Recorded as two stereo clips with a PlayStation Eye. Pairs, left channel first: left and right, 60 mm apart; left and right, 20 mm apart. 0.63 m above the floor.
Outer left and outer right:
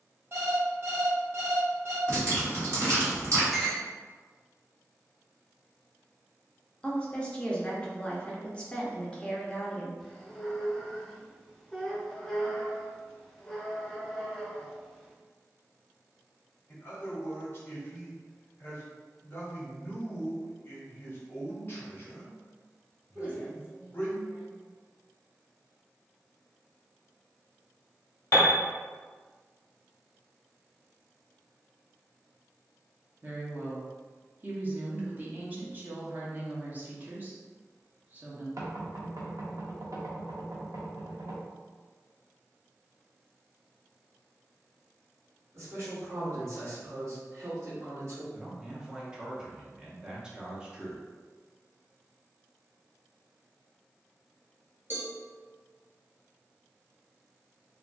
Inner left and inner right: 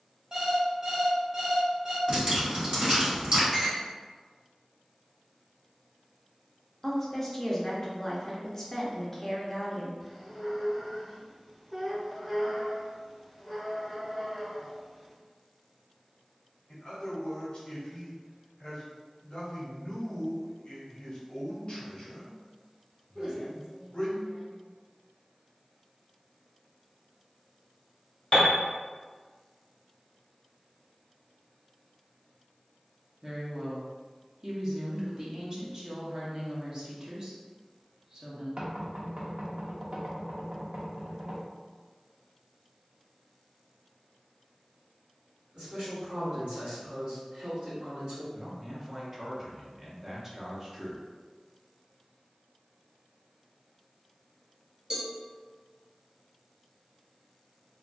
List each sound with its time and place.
0.3 s an alarm clock: 45° right (ahead or behind), 1.1 m
2.1 s dripping: 55° right (ahead or behind), 1.8 m
3.5 s a clink: 5° right (ahead or behind), 0.9 m
6.8 s a woman speaking: 20° left (ahead or behind), 0.6 m
10.0 s a squeak: 5° left (ahead or behind), 0.5 m
16.7 s a man speaking: 35° left (ahead or behind), 1.2 m
23.1 s a woman speaking: 30° right (ahead or behind), 0.9 m
28.3 s a piano: 40° left (ahead or behind), 1.1 m
33.2 s a woman speaking: 30° right (ahead or behind), 0.7 m
38.6 s knocking: 65° right (ahead or behind), 0.6 m
45.5 s a man speaking: 50° right (ahead or behind), 1.6 m
48.3 s a man speaking: 15° right (ahead or behind), 0.6 m
54.9 s a cowbell: 40° right (ahead or behind), 0.9 m